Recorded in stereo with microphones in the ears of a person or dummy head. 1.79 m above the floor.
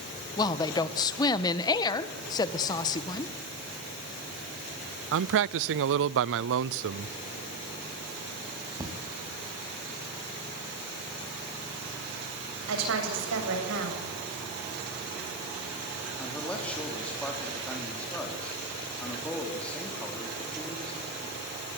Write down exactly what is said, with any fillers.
Well, they don't swim in air, said the saucy one. I'm practicing a little by my lonesome. I try to discover it now. On her left shoulder sparkled tiny stars. On her bow, the same color as the jewels.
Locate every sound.
0.4 s a woman speaking: 25° left (ahead or behind), 1.7 m
5.1 s a man speaking: 60° right (ahead or behind), 0.5 m
8.8 s an explosion: 20° right (ahead or behind), 4 m
12.7 s a woman speaking: 70° right (ahead or behind), 7.5 m
16.2 s a man speaking: 10° left (ahead or behind), 4 m